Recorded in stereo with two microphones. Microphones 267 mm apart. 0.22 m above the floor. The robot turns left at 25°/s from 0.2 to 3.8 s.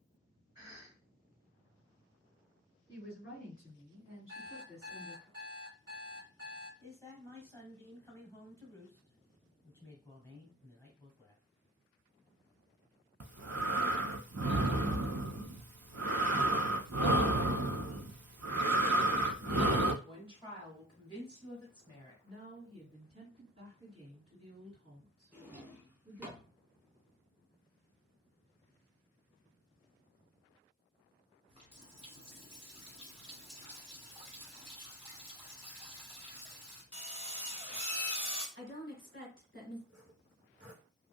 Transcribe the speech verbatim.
He was writing to me, and she put this under... Is that my son Dean coming home to roost? Which made Gauvain and the night both laugh. One trial will convince you of its merit. Now he had been tempted back again to the old haunts. The devil. I don't expect that Miss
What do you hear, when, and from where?
0.6 s a cough: 30° left (ahead or behind), 1.8 m; by 1.0 s 25° left (ahead or behind), 1.8 m
2.9 s a woman speaking: 20° right (ahead or behind), 2.5 m; by 5.3 s 35° right (ahead or behind), 2.5 m
4.3 s an alarm clock: 55° right (ahead or behind), 1.5 m
6.8 s a man speaking: 10° left (ahead or behind), 1.2 m
13.2 s breathing: 75° right (ahead or behind), 0.5 m
20.0 s a woman speaking: 15° left (ahead or behind), 1.0 m
22.2 s a woman speaking: 50° right (ahead or behind), 2 m
25.3 s a drawer: 5° right (ahead or behind), 1.0 m
31.5 s a running tap: 20° right (ahead or behind), 1.5 m
36.9 s a drill: 20° right (ahead or behind), 0.7 m
38.6 s a woman speaking: 45° right (ahead or behind), 1.3 m
39.9 s sawing: 45° right (ahead or behind), 1.7 m